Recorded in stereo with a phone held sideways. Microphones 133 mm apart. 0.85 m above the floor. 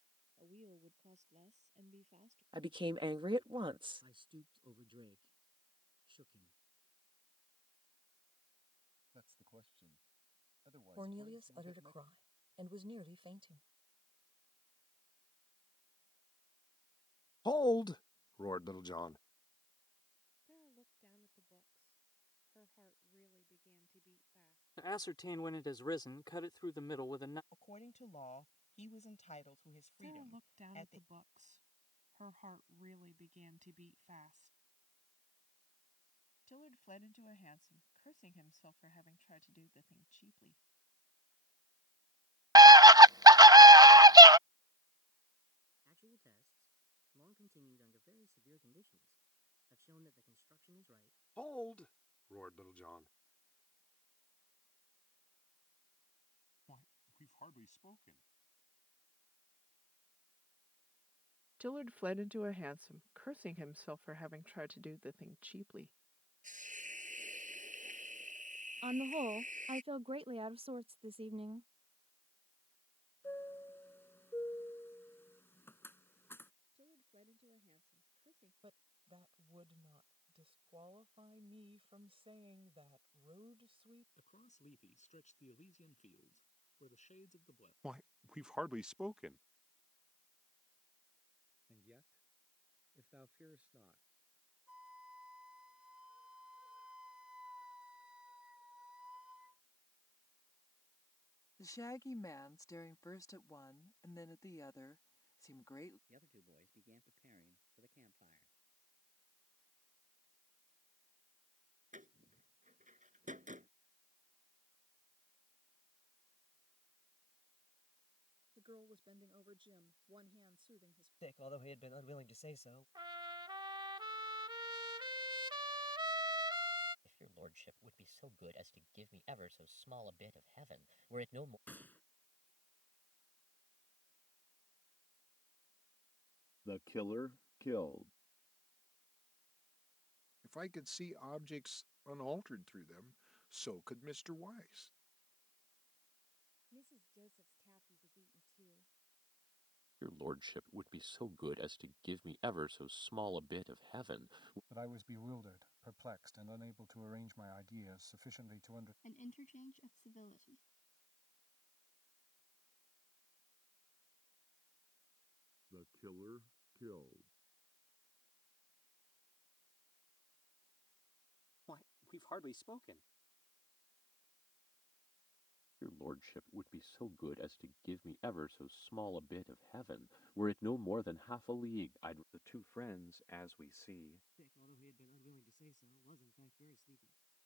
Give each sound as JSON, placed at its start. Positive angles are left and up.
{"t": 0.4, "sound": "a woman speaking", "side_deg": -60}
{"t": 2.5, "sound": "a woman speaking", "side_deg": -40}
{"t": 4.0, "sound": "a man speaking", "side_deg": -40}
{"t": 9.1, "sound": "a man speaking", "side_deg": -45}
{"t": 11.0, "sound": "a woman speaking", "side_deg": -45}
{"t": 17.4, "sound": "a man speaking", "side_deg": 35}
{"t": 20.4, "sound": "a woman speaking", "side_deg": 15}
{"t": 24.8, "sound": "a man speaking", "side_deg": 35}
{"t": 27.5, "sound": "a woman speaking", "side_deg": 65}
{"t": 30.0, "sound": "a woman speaking", "side_deg": -70}
{"t": 36.5, "sound": "a woman speaking", "side_deg": 85}
{"t": 42.5, "sound": "a scream", "side_deg": -30}
{"t": 45.9, "sound": "a man speaking", "side_deg": -20}
{"t": 51.4, "sound": "a man speaking", "side_deg": 10}
{"t": 56.7, "sound": "a man speaking", "side_deg": 75}
{"t": 61.6, "sound": "a woman speaking", "side_deg": -10}
{"t": 66.4, "sound": "a hiss", "side_deg": -90}
{"t": 68.8, "sound": "a woman speaking", "side_deg": -50}
{"t": 73.2, "sound": "a chime", "side_deg": 15}
{"t": 76.8, "sound": "a woman speaking", "side_deg": -55}
{"t": 78.6, "sound": "a woman speaking", "side_deg": -45}
{"t": 84.2, "sound": "a man speaking", "side_deg": 70}
{"t": 87.8, "sound": "a man speaking", "side_deg": -5}
{"t": 91.7, "sound": "a man speaking", "side_deg": -10}
{"t": 94.7, "sound": "a flute", "side_deg": -5}
{"t": 101.6, "sound": "a woman speaking", "side_deg": 25}
{"t": 106.1, "sound": "a man speaking", "side_deg": -85}
{"t": 111.9, "sound": "a door slam", "side_deg": -85}
{"t": 118.6, "sound": "a woman speaking", "side_deg": -40}
{"t": 121.2, "sound": "a man speaking", "side_deg": 60}
{"t": 123.0, "sound": "a trumpet", "side_deg": -35}
{"t": 127.0, "sound": "a man speaking", "side_deg": -75}
{"t": 131.7, "sound": "a gunshot", "side_deg": 15}
{"t": 136.7, "sound": "a man speaking", "side_deg": 30}
{"t": 140.4, "sound": "a man speaking", "side_deg": -5}
{"t": 146.7, "sound": "a woman speaking", "side_deg": -25}
{"t": 150.0, "sound": "a man speaking", "side_deg": -35}
{"t": 154.7, "sound": "a man speaking", "side_deg": -30}
{"t": 159.0, "sound": "a woman speaking", "side_deg": 80}
{"t": 165.7, "sound": "a man speaking", "side_deg": -30}
{"t": 171.7, "sound": "a man speaking", "side_deg": 35}
{"t": 175.8, "sound": "a man speaking", "side_deg": 30}
{"t": 182.3, "sound": "a man speaking", "side_deg": 20}
{"t": 184.4, "sound": "a man speaking", "side_deg": 85}